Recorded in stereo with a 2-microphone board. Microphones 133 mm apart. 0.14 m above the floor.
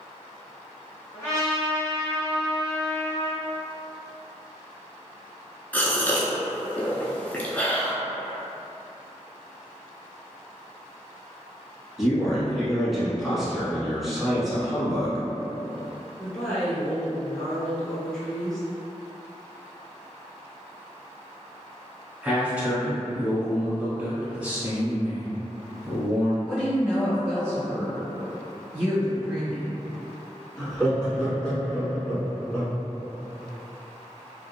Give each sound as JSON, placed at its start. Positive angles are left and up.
{"t": 1.1, "sound": "a trumpet", "side_deg": 20, "distance_m": 1.3}
{"t": 5.7, "sound": "a gasp", "side_deg": 10, "distance_m": 0.5}
{"t": 12.0, "sound": "a man speaking", "side_deg": 0, "distance_m": 1.1}
{"t": 16.2, "sound": "a woman speaking", "side_deg": 5, "distance_m": 1.4}
{"t": 22.2, "sound": "a man speaking", "side_deg": -10, "distance_m": 1.1}
{"t": 26.5, "sound": "a woman speaking", "side_deg": -10, "distance_m": 1.7}
{"t": 30.6, "sound": "laughter", "side_deg": 5, "distance_m": 1.1}